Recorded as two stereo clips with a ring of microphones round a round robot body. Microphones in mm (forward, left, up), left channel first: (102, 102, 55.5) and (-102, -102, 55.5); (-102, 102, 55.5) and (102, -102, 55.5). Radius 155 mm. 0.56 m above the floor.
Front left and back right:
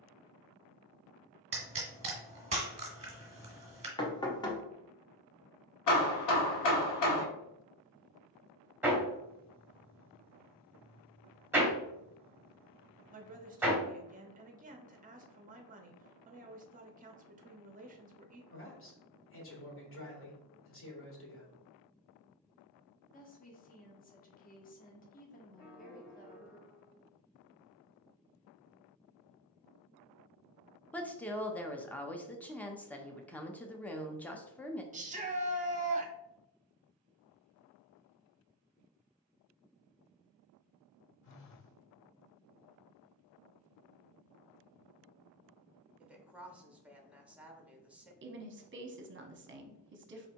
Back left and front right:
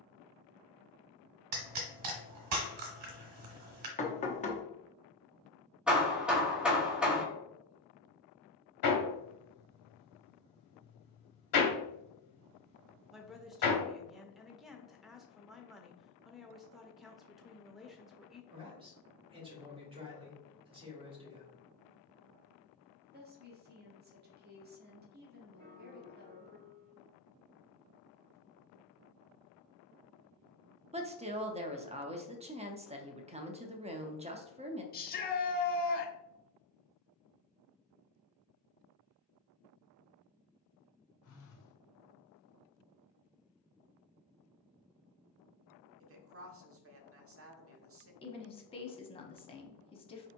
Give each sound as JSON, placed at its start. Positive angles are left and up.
{"t": 1.5, "sound": "a pop", "azimuth_deg": -65, "distance_m": 1.1}
{"t": 4.0, "sound": "knocking", "azimuth_deg": 105, "distance_m": 0.9}
{"t": 5.9, "sound": "hammering", "azimuth_deg": 40, "distance_m": 1.4}
{"t": 8.8, "sound": "hammering", "azimuth_deg": 140, "distance_m": 1.4}
{"t": 13.1, "sound": "a woman speaking", "azimuth_deg": -135, "distance_m": 0.6}
{"t": 18.5, "sound": "a man speaking", "azimuth_deg": 20, "distance_m": 1.8}
{"t": 23.1, "sound": "a woman speaking", "azimuth_deg": -5, "distance_m": 1.1}
{"t": 25.6, "sound": "a piano", "azimuth_deg": -60, "distance_m": 1.4}
{"t": 30.9, "sound": "a woman speaking", "azimuth_deg": -30, "distance_m": 0.6}
{"t": 34.9, "sound": "a shout", "azimuth_deg": 175, "distance_m": 0.9}
{"t": 41.2, "sound": "a phone buzzing", "azimuth_deg": 95, "distance_m": 1.0}
{"t": 46.0, "sound": "a woman speaking", "azimuth_deg": -50, "distance_m": 0.8}
{"t": 48.2, "sound": "a woman speaking", "azimuth_deg": -160, "distance_m": 0.9}